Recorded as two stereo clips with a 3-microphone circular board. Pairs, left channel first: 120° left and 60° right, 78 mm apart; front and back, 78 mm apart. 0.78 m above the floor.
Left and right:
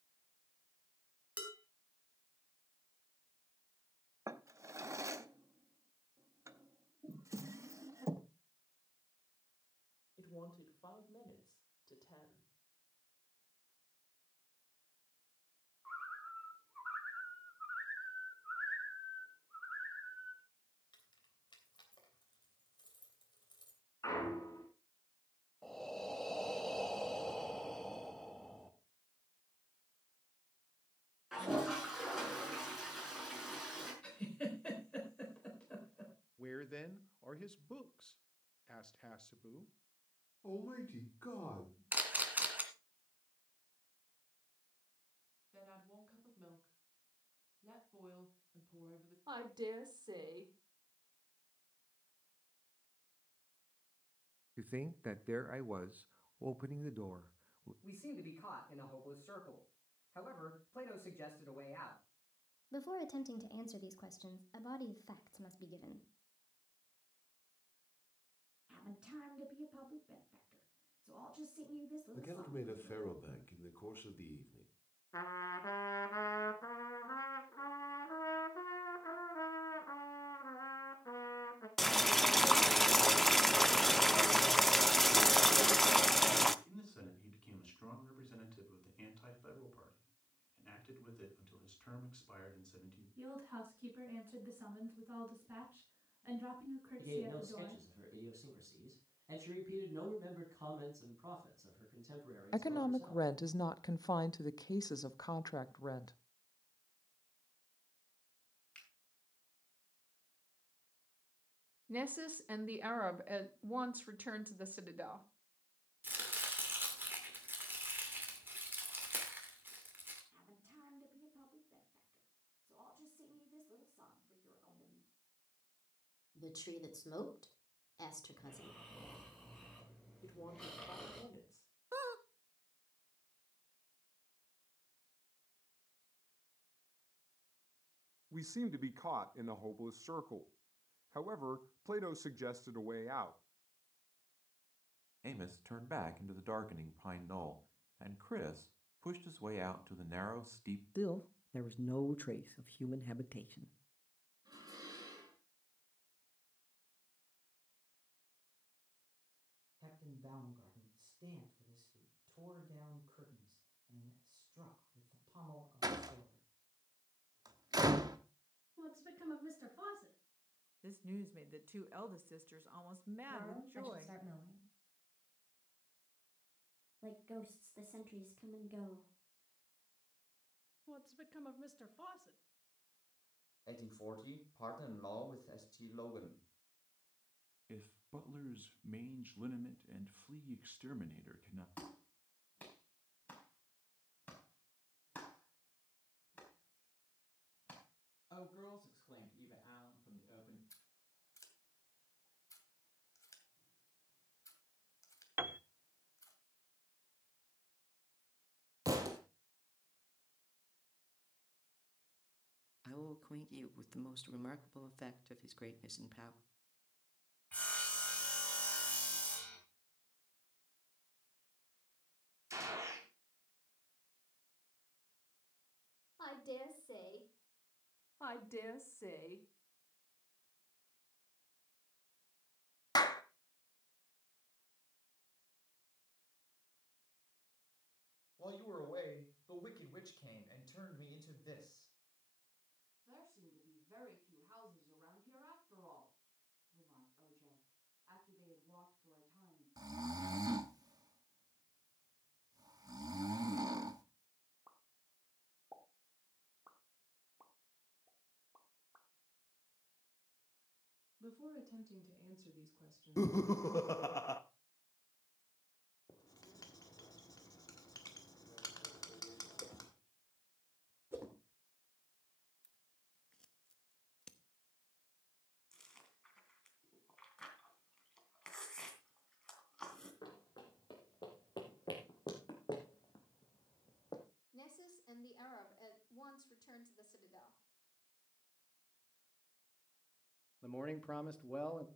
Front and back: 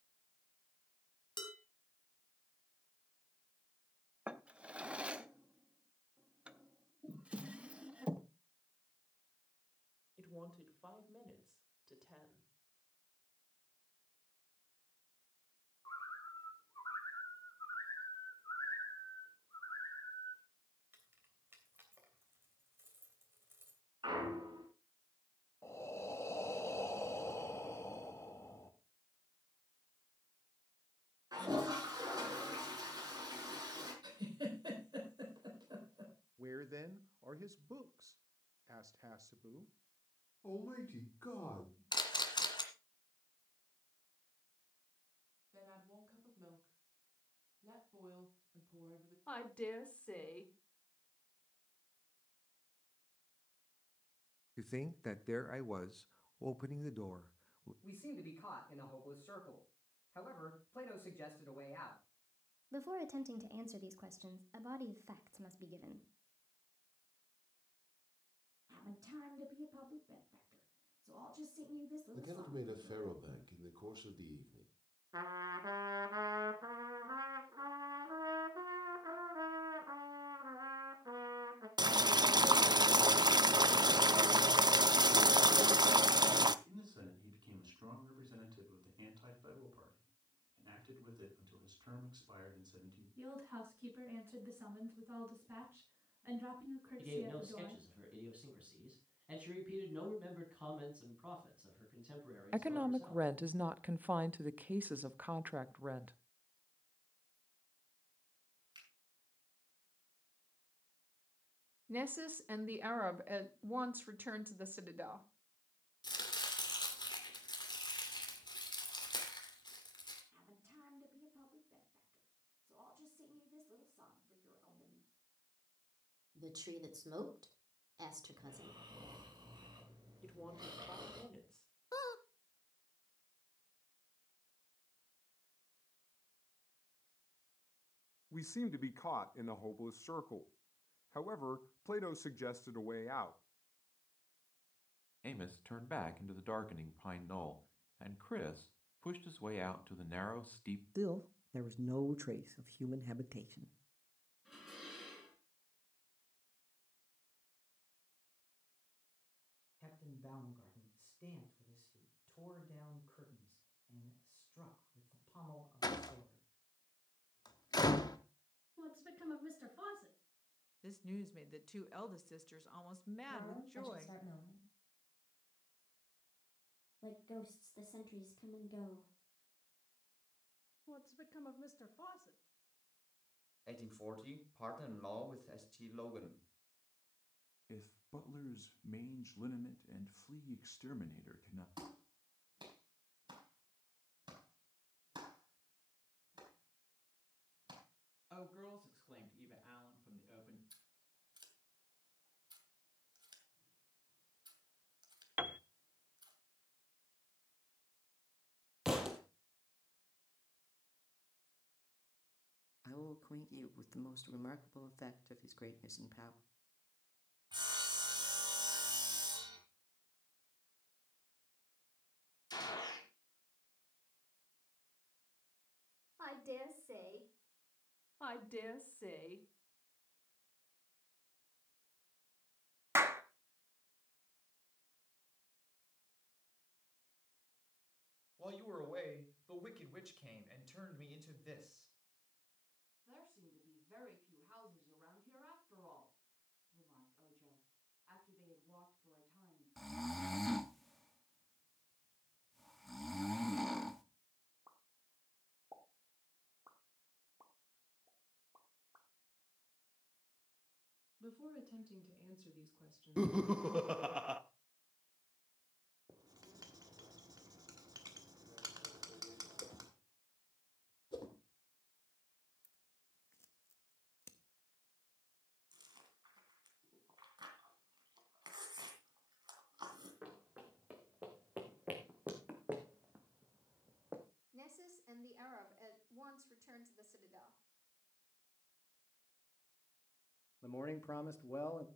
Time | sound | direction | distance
1.4 | dishes clattering | 10° left | 3.5 m
4.3 | a drawer | 105° right | 0.6 m
10.2 | a woman speaking | 95° left | 3.5 m
15.8 | a bird | 35° left | 2.5 m
20.9 | keys jangling | 120° left | 3 m
24.0 | a clunk | 165° left | 4 m
25.6 | breathing | 35° left | 1.4 m
31.3 | a toilet flushing | 145° right | 6.5 m
34.0 | a giggle | 165° right | 4 m
36.4 | a man speaking | 165° right | 0.9 m
40.4 | a man speaking | 60° left | 2 m
41.9 | a camera shutter | 5° left | 2.0 m
45.5 | a woman speaking | 135° right | 6 m
49.3 | a woman speaking | 70° right | 2.5 m
54.6 | a man speaking | 80° right | 0.6 m
57.8 | a man speaking | 60° left | 5 m
62.7 | a woman speaking | 135° left | 1.4 m
68.7 | a woman speaking | 140° right | 7.5 m
72.1 | a man speaking | straight behind | 2.0 m
75.1 | a trumpet | 160° left | 1.4 m
81.8 | boiling | 155° right | 0.6 m
86.7 | a man speaking | 160° right | 7 m
93.2 | a woman speaking | 120° right | 7.5 m
97.0 | a man speaking | 105° right | 6 m
102.5 | a woman speaking | 120° left | 0.6 m
108.8 | a finger snap | 160° right | 6 m
111.9 | a woman speaking | 120° right | 1.2 m
116.0 | chopping | straight ahead | 2.5 m
120.3 | a woman speaking | 120° right | 8.5 m
126.3 | a woman speaking | 150° left | 2 m
128.4 | snoring | 155° right | 7 m
130.2 | a woman speaking | 80° left | 2.5 m
131.9 | a squeak | 15° right | 0.8 m
138.3 | a man speaking | 35° right | 0.6 m
145.2 | a man speaking | 55° right | 1.1 m
150.9 | a man speaking | 165° left | 0.6 m
154.4 | dishes clattering | 95° right | 5.5 m
159.8 | a man speaking | 70° right | 3.5 m
165.8 | a door slam | 30° right | 1.0 m
168.8 | a woman speaking | 115° right | 8.5 m
170.8 | a woman speaking | 80° right | 1.1 m
173.3 | a woman speaking | 10° left | 4 m
177.0 | a woman speaking | straight ahead | 2 m
180.9 | a woman speaking | 30° left | 1.4 m
183.7 | a man speaking | 90° left | 3 m
187.7 | a man speaking | 5° right | 1.0 m
191.8 | a clap | 170° right | 4.5 m
198.3 | a woman speaking | 90° left | 5 m
200.7 | scissors | 165° left | 2.5 m
205.4 | a piano | 115° right | 0.5 m
208.8 | a thud | 95° right | 2 m
212.8 | a man speaking | 35° left | 1.2 m
217.5 | sawing | 170° right | 3 m
222.5 | a gunshot | 15° right | 2.5 m
226.2 | a woman speaking | 130° left | 3 m
228.2 | a woman speaking | 65° left | 1.6 m
232.9 | a clap | 130° left | 1.0 m
238.4 | a man speaking | 95° left | 4 m
243.1 | a woman speaking | 115° right | 7 m
249.8 | snoring | 90° right | 1.0 m
254.7 | a pop | 130° right | 1.8 m
261.2 | a woman speaking | 110° right | 7.5 m
263.2 | laughter | 110° left | 0.5 m
266.1 | writing | 150° left | 1.7 m
269.6 | a whoosh | straight ahead | 2.5 m
272.6 | scissors | 45° left | 0.9 m
275.7 | chewing | 160° right | 2.5 m
280.2 | running footsteps | 105° left | 4 m
284.5 | a woman speaking | 135° left | 2.5 m
290.6 | a man speaking | 45° left | 1.4 m